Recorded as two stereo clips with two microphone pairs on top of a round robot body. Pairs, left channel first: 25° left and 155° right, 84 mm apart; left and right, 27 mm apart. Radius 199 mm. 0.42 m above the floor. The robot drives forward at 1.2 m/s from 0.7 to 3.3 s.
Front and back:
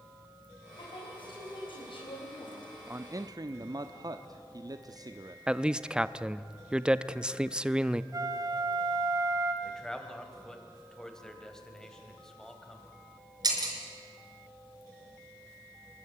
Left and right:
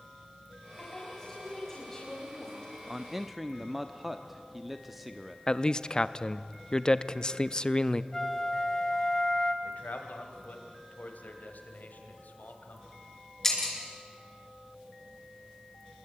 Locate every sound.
0.8 s a woman speaking: 15° left, 5 m; by 2.7 s 25° left, 3 m
2.9 s a man speaking: 135° right, 0.9 m; by 5.4 s 165° right, 1.1 m
5.5 s a man speaking: 135° left, 0.8 m
8.1 s a flute: 160° left, 2.5 m
9.6 s a man speaking: 110° left, 3 m
13.4 s breaking glass: 165° left, 4 m